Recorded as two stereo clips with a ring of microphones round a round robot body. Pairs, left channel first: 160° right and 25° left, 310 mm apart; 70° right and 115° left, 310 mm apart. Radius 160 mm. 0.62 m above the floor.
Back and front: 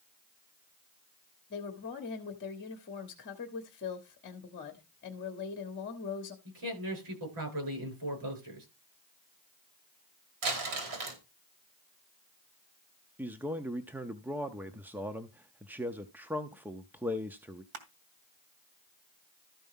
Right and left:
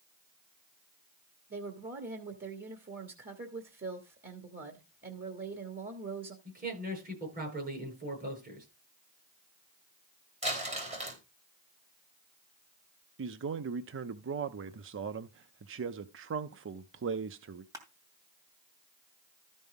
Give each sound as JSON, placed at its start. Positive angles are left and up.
{"t": 1.5, "sound": "a woman speaking", "azimuth_deg": 160, "distance_m": 1.4}
{"t": 6.5, "sound": "a man speaking", "azimuth_deg": 50, "distance_m": 9.5}
{"t": 10.4, "sound": "crumpling", "azimuth_deg": 45, "distance_m": 4.0}
{"t": 13.2, "sound": "a man speaking", "azimuth_deg": 105, "distance_m": 0.7}
{"t": 17.7, "sound": "crushing", "azimuth_deg": 35, "distance_m": 2.5}